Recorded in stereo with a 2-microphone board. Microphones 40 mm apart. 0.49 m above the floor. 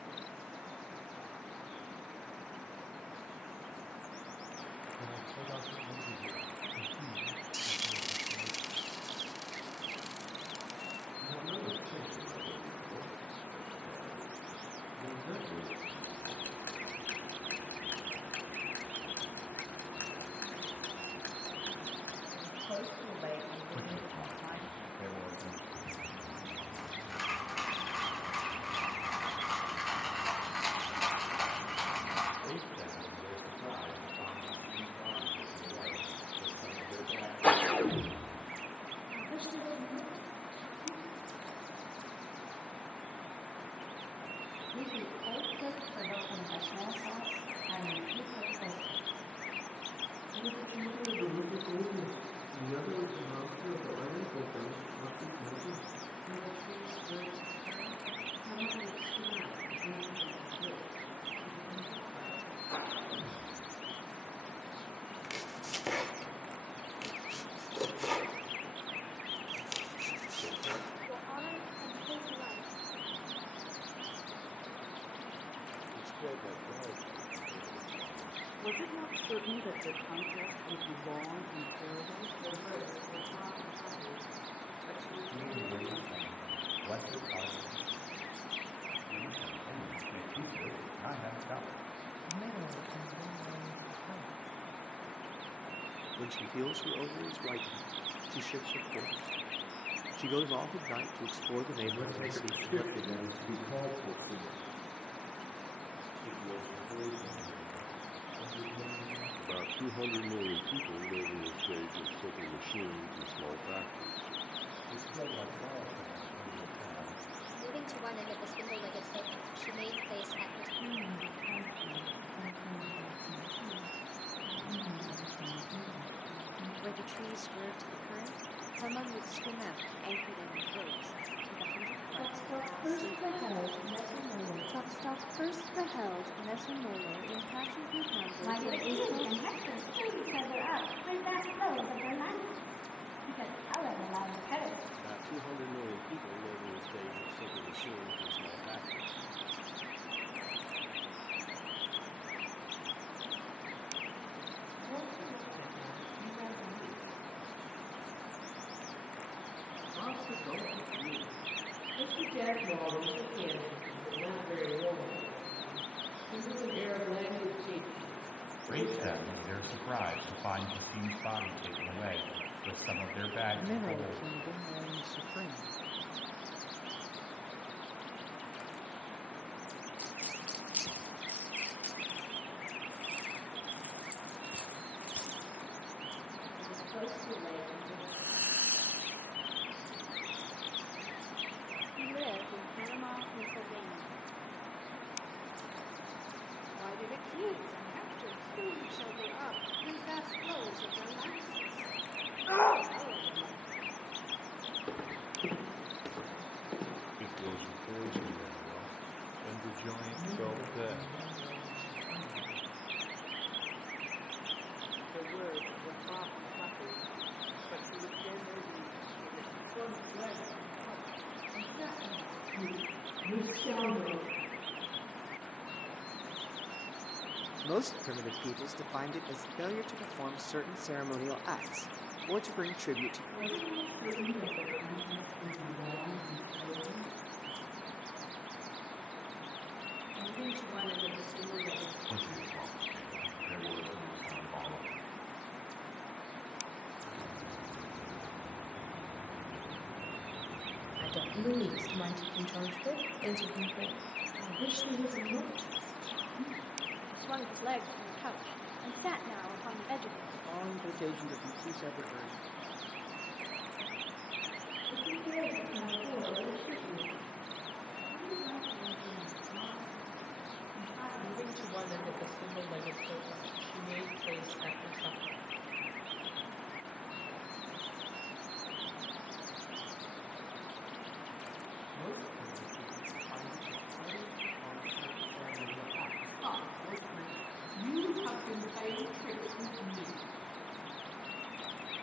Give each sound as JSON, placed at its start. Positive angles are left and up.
{"t": 5.0, "sound": "a man speaking", "side_deg": -20, "distance_m": 1.8}
{"t": 7.5, "sound": "frying", "side_deg": -15, "distance_m": 0.9}
{"t": 11.2, "sound": "a man speaking", "side_deg": -80, "distance_m": 5.5}
{"t": 15.9, "sound": "ticking", "side_deg": 70, "distance_m": 3.0}
{"t": 22.3, "sound": "a woman speaking", "side_deg": -70, "distance_m": 3.0}
{"t": 23.7, "sound": "a man speaking", "side_deg": 60, "distance_m": 2.0}
{"t": 25.8, "sound": "a rattle", "side_deg": 0, "distance_m": 5.0}
{"t": 32.4, "sound": "a man speaking", "side_deg": 30, "distance_m": 9.0}
{"t": 37.4, "sound": "a whoosh", "side_deg": 30, "distance_m": 1.2}
{"t": 39.1, "sound": "a woman speaking", "side_deg": -30, "distance_m": 8.5}
{"t": 44.7, "sound": "a woman speaking", "side_deg": -15, "distance_m": 3.5}
{"t": 50.4, "sound": "a man speaking", "side_deg": -80, "distance_m": 6.5}
{"t": 56.3, "sound": "a woman speaking", "side_deg": 25, "distance_m": 6.5}
{"t": 62.7, "sound": "a whoosh", "side_deg": 80, "distance_m": 4.0}
{"t": 65.2, "sound": "chopping", "side_deg": -5, "distance_m": 1.6}
{"t": 71.1, "sound": "a woman speaking", "side_deg": -30, "distance_m": 1.8}
{"t": 75.9, "sound": "a man speaking", "side_deg": -5, "distance_m": 1.4}
{"t": 78.6, "sound": "a woman speaking", "side_deg": 50, "distance_m": 1.2}
{"t": 82.4, "sound": "a woman speaking", "side_deg": -20, "distance_m": 9.5}
{"t": 85.3, "sound": "a man speaking", "side_deg": -65, "distance_m": 3.5}
{"t": 92.3, "sound": "a man speaking", "side_deg": 55, "distance_m": 3.0}
{"t": 96.2, "sound": "a man speaking", "side_deg": -20, "distance_m": 0.7}
{"t": 101.8, "sound": "a man speaking", "side_deg": 65, "distance_m": 6.0}
{"t": 106.2, "sound": "a man speaking", "side_deg": 50, "distance_m": 8.0}
{"t": 109.4, "sound": "a man speaking", "side_deg": -25, "distance_m": 0.8}
{"t": 114.9, "sound": "a man speaking", "side_deg": 30, "distance_m": 3.5}
{"t": 117.6, "sound": "a woman speaking", "side_deg": 20, "distance_m": 1.9}
{"t": 120.8, "sound": "a woman speaking", "side_deg": -60, "distance_m": 3.5}
{"t": 126.8, "sound": "a woman speaking", "side_deg": 20, "distance_m": 0.8}
{"t": 132.2, "sound": "a woman speaking", "side_deg": -30, "distance_m": 9.0}
{"t": 134.7, "sound": "a woman speaking", "side_deg": -15, "distance_m": 1.3}
{"t": 138.4, "sound": "a woman speaking", "side_deg": 40, "distance_m": 3.5}
{"t": 144.9, "sound": "a man speaking", "side_deg": 15, "distance_m": 1.0}
{"t": 154.8, "sound": "a woman speaking", "side_deg": -70, "distance_m": 3.5}
{"t": 159.8, "sound": "a man speaking", "side_deg": 25, "distance_m": 5.0}
{"t": 162.0, "sound": "a woman speaking", "side_deg": -35, "distance_m": 8.5}
{"t": 168.7, "sound": "a man speaking", "side_deg": 35, "distance_m": 3.0}
{"t": 173.6, "sound": "a man speaking", "side_deg": -20, "distance_m": 0.7}
{"t": 180.0, "sound": "a dropped coin", "side_deg": -30, "distance_m": 2.5}
{"t": 186.6, "sound": "a woman speaking", "side_deg": -10, "distance_m": 6.5}
{"t": 188.1, "sound": "a hiss", "side_deg": -60, "distance_m": 1.2}
{"t": 192.0, "sound": "a woman speaking", "side_deg": -30, "distance_m": 0.8}
{"t": 196.8, "sound": "a woman speaking", "side_deg": 0, "distance_m": 1.7}
{"t": 202.5, "sound": "a shout", "side_deg": 60, "distance_m": 1.4}
{"t": 204.9, "sound": "footsteps", "side_deg": 15, "distance_m": 4.0}
{"t": 207.2, "sound": "a man speaking", "side_deg": 35, "distance_m": 1.3}
{"t": 210.1, "sound": "a man speaking", "side_deg": 20, "distance_m": 6.0}
{"t": 215.1, "sound": "a woman speaking", "side_deg": 55, "distance_m": 1.4}
{"t": 219.5, "sound": "a woman speaking", "side_deg": -50, "distance_m": 8.5}
{"t": 222.6, "sound": "a woman speaking", "side_deg": 25, "distance_m": 7.0}
{"t": 227.6, "sound": "a man speaking", "side_deg": -5, "distance_m": 0.8}
{"t": 233.3, "sound": "a woman speaking", "side_deg": -55, "distance_m": 8.5}
{"t": 240.2, "sound": "a woman speaking", "side_deg": -25, "distance_m": 6.5}
{"t": 242.1, "sound": "a man speaking", "side_deg": 30, "distance_m": 3.5}
{"t": 247.0, "sound": "a hiss", "side_deg": -55, "distance_m": 6.0}
{"t": 251.0, "sound": "a woman speaking", "side_deg": 15, "distance_m": 2.5}
{"t": 254.4, "sound": "a woman speaking", "side_deg": -25, "distance_m": 7.5}
{"t": 257.1, "sound": "a woman speaking", "side_deg": -30, "distance_m": 1.3}
{"t": 260.3, "sound": "a man speaking", "side_deg": 20, "distance_m": 0.8}
{"t": 264.9, "sound": "a woman speaking", "side_deg": 25, "distance_m": 8.5}
{"t": 268.1, "sound": "a woman speaking", "side_deg": 50, "distance_m": 6.0}
{"t": 271.2, "sound": "a woman speaking", "side_deg": 30, "distance_m": 1.9}
{"t": 281.9, "sound": "a man speaking", "side_deg": 45, "distance_m": 3.0}
{"t": 286.4, "sound": "a woman speaking", "side_deg": -30, "distance_m": 5.5}